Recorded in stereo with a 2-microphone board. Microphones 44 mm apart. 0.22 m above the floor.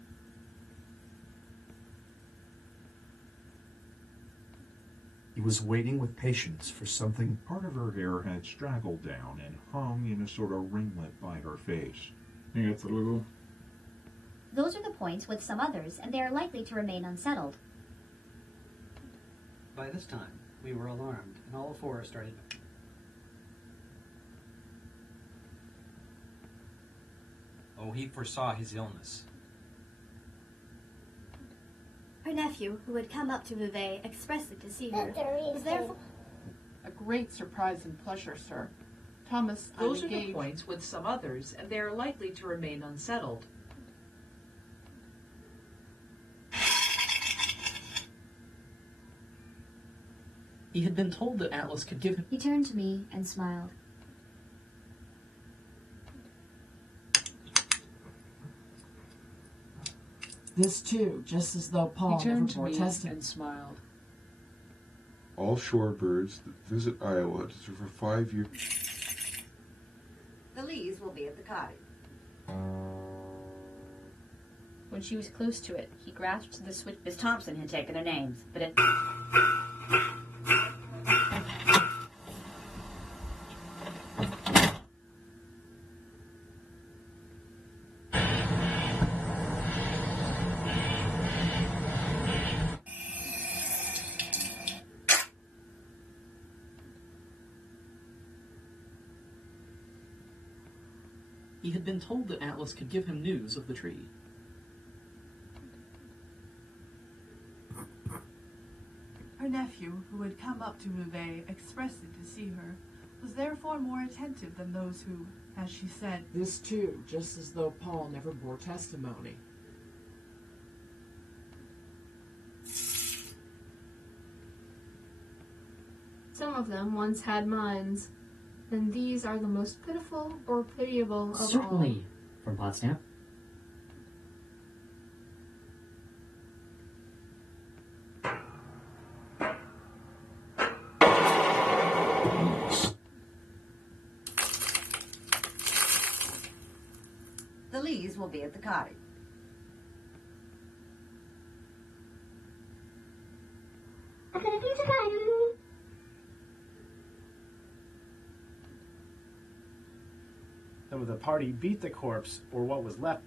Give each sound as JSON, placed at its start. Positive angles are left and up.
{"t": 5.4, "sound": "a man speaking", "side_deg": 35, "distance_m": 1.5}
{"t": 7.5, "sound": "a man speaking", "side_deg": -15, "distance_m": 1.5}
{"t": 12.5, "sound": "a man speaking", "side_deg": -5, "distance_m": 1.3}
{"t": 14.5, "sound": "a woman speaking", "side_deg": -25, "distance_m": 1.1}
{"t": 19.8, "sound": "a man speaking", "side_deg": -25, "distance_m": 1.0}
{"t": 22.5, "sound": "a finger snap", "side_deg": 25, "distance_m": 1.1}
{"t": 27.8, "sound": "a man speaking", "side_deg": 15, "distance_m": 1.0}
{"t": 32.2, "sound": "a woman speaking", "side_deg": 5, "distance_m": 1.3}
{"t": 34.9, "sound": "a child speaking", "side_deg": 25, "distance_m": 0.6}
{"t": 36.8, "sound": "a woman speaking", "side_deg": 20, "distance_m": 1.0}
{"t": 39.7, "sound": "a woman speaking", "side_deg": 35, "distance_m": 1.7}
{"t": 46.5, "sound": "a whoosh", "side_deg": 20, "distance_m": 1.5}
{"t": 50.7, "sound": "a man speaking", "side_deg": -20, "distance_m": 1.0}
{"t": 52.3, "sound": "a woman speaking", "side_deg": -25, "distance_m": 1.6}
{"t": 57.1, "sound": "crushing", "side_deg": 0, "distance_m": 0.8}
{"t": 60.6, "sound": "a woman speaking", "side_deg": 10, "distance_m": 1.8}
{"t": 62.1, "sound": "a woman speaking", "side_deg": 15, "distance_m": 1.0}
{"t": 65.4, "sound": "a man speaking", "side_deg": -10, "distance_m": 1.0}
{"t": 68.5, "sound": "keys jangling", "side_deg": 5, "distance_m": 0.8}
{"t": 70.5, "sound": "a woman speaking", "side_deg": 35, "distance_m": 1.9}
{"t": 72.5, "sound": "a guitar", "side_deg": 50, "distance_m": 2.0}
{"t": 74.9, "sound": "a woman speaking", "side_deg": 20, "distance_m": 1.0}
{"t": 77.0, "sound": "a woman speaking", "side_deg": 20, "distance_m": 1.2}
{"t": 78.8, "sound": "hammering", "side_deg": 60, "distance_m": 0.9}
{"t": 81.3, "sound": "a door slam", "side_deg": 0, "distance_m": 0.9}
{"t": 88.1, "sound": "a bird", "side_deg": 40, "distance_m": 1.5}
{"t": 92.9, "sound": "a running tap", "side_deg": -30, "distance_m": 0.7}
{"t": 95.1, "sound": "a camera shutter", "side_deg": 60, "distance_m": 1.3}
{"t": 101.6, "sound": "a man speaking", "side_deg": 5, "distance_m": 1.5}
{"t": 107.7, "sound": "writing", "side_deg": -50, "distance_m": 0.8}
{"t": 109.4, "sound": "a woman speaking", "side_deg": -5, "distance_m": 1.5}
{"t": 116.3, "sound": "a woman speaking", "side_deg": 25, "distance_m": 2.0}
{"t": 122.7, "sound": "a dropped coin", "side_deg": 65, "distance_m": 1.5}
{"t": 126.3, "sound": "a woman speaking", "side_deg": 55, "distance_m": 2.0}
{"t": 131.3, "sound": "a man speaking", "side_deg": 40, "distance_m": 1.3}
{"t": 138.2, "sound": "footsteps", "side_deg": -10, "distance_m": 0.7}
{"t": 141.0, "sound": "a drill", "side_deg": 15, "distance_m": 1.8}
{"t": 144.3, "sound": "a crack", "side_deg": -45, "distance_m": 1.3}
{"t": 147.7, "sound": "a woman speaking", "side_deg": 10, "distance_m": 0.9}
{"t": 154.3, "sound": "singing", "side_deg": 50, "distance_m": 0.7}
{"t": 160.9, "sound": "a man speaking", "side_deg": -15, "distance_m": 1.0}